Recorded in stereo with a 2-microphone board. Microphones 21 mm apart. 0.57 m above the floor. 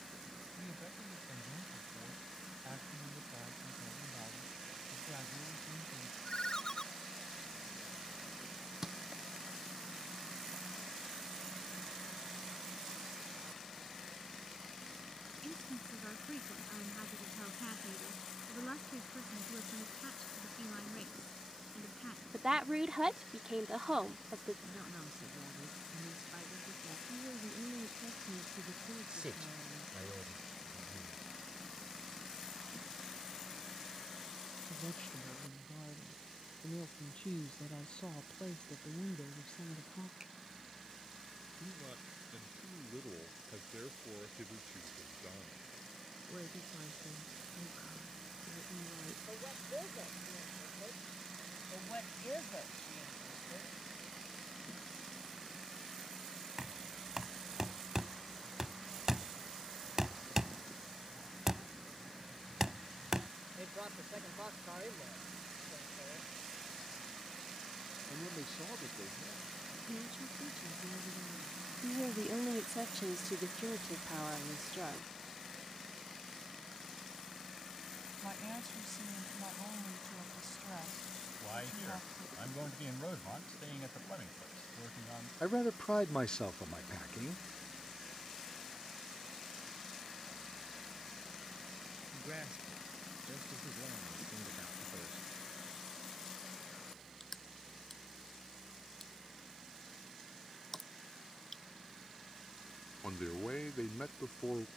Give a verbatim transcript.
E até quando está junto, acho que não pode ser verdade, porque às vezes não tem. Instances are frequent on hazardous hell cat leaders of illustrious persons who have been attached to the feline race and of cats. But that rude hut became the home of the... I don't know, said Rabbit. And in spite of the fact he was the only testament to the Philippines. The vegetable in the garden, the milk and cheese that I saw placed at the windows of some of the coffee. Too much and too little has therefore hitherto been done. Where did I think? Oh God, let me write. But what is it, she insisted? But what is it, she insisted? They dropped the second boxcar in there. And when they saw that they had natural features and everything. These are the only exceptions to the curative power of this drug. My answer seemed not only to have distressed. Why, sure. I'm going to be in Rosemont, staying at the Fleming place, working on... I rather pride myself on my packing. He grasped it, just as his lamb was thinking about the first. On their way, they met the four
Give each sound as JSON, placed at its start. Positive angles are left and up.
{"t": 0.6, "sound": "a man speaking", "side_deg": -45}
{"t": 6.2, "sound": "a ringtone", "side_deg": 40}
{"t": 8.8, "sound": "crushing", "side_deg": -20}
{"t": 15.4, "sound": "a woman speaking", "side_deg": 35}
{"t": 22.3, "sound": "a woman speaking", "side_deg": -30}
{"t": 24.6, "sound": "a woman speaking", "side_deg": -25}
{"t": 27.1, "sound": "a woman speaking", "side_deg": -55}
{"t": 29.1, "sound": "a man speaking", "side_deg": -55}
{"t": 34.7, "sound": "a woman speaking", "side_deg": 45}
{"t": 40.2, "sound": "a finger snap", "side_deg": -25}
{"t": 41.6, "sound": "a man speaking", "side_deg": -50}
{"t": 46.3, "sound": "a woman speaking", "side_deg": -10}
{"t": 49.3, "sound": "a woman speaking", "side_deg": -40}
{"t": 51.7, "sound": "a woman speaking", "side_deg": 75}
{"t": 56.6, "sound": "knocking", "side_deg": -20}
{"t": 63.6, "sound": "a man speaking", "side_deg": -50}
{"t": 68.1, "sound": "a man speaking", "side_deg": -15}
{"t": 69.9, "sound": "a woman speaking", "side_deg": -35}
{"t": 71.8, "sound": "a woman speaking", "side_deg": 0}
{"t": 78.2, "sound": "a woman speaking", "side_deg": 10}
{"t": 81.4, "sound": "a man speaking", "side_deg": 60}
{"t": 85.4, "sound": "a man speaking", "side_deg": 40}
{"t": 92.1, "sound": "a man speaking", "side_deg": -45}
{"t": 97.2, "sound": "crushing", "side_deg": 15}
{"t": 103.0, "sound": "a man speaking", "side_deg": 45}